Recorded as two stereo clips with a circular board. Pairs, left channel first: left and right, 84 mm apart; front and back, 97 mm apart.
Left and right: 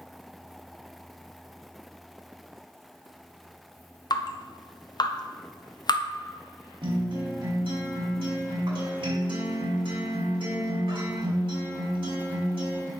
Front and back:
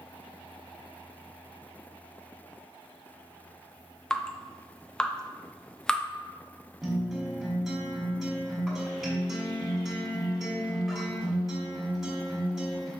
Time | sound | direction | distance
4.1 | dripping | 80° left | 0.6 m
6.8 | a guitar | 90° right | 2.5 m